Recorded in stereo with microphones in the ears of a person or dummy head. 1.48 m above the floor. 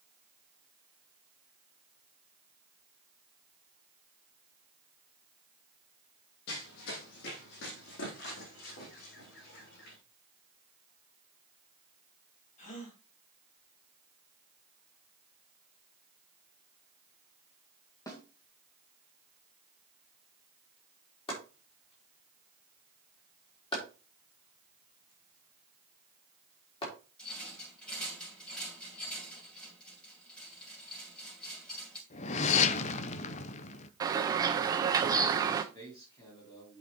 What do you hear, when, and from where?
6.5 s running footsteps: 65° left (ahead or behind), 3.5 m; by 10.0 s 70° left (ahead or behind), 5 m
12.6 s a gasp: 45° left (ahead or behind), 2.5 m
18.1 s a snare drum: 20° left (ahead or behind), 1.8 m
21.3 s chopping: 30° left (ahead or behind), 3.5 m
27.2 s a rattle: 5° left (ahead or behind), 3 m
32.1 s a whoosh: 40° left (ahead or behind), 0.7 m
34.0 s a bird: 20° right (ahead or behind), 0.8 m
35.7 s a man speaking: 25° left (ahead or behind), 4.5 m